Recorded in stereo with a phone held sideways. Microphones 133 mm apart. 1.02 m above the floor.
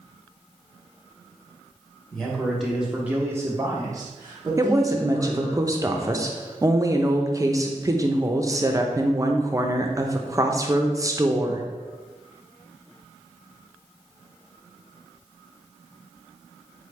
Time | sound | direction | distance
2.1 | a man speaking | 5° left (ahead or behind) | 1.0 m
4.6 | a woman speaking | 25° right (ahead or behind) | 0.5 m